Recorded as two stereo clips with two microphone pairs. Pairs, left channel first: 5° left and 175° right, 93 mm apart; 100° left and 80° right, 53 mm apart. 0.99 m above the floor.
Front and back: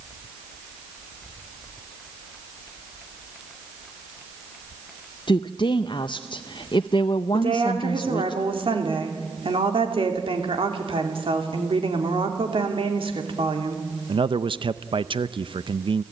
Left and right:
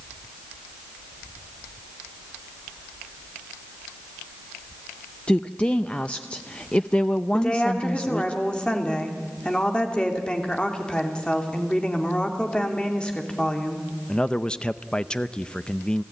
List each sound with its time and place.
5.3 s a woman speaking: 35° left, 0.6 m
7.3 s a woman speaking: 170° left, 2.5 m
14.1 s a man speaking: 170° left, 0.6 m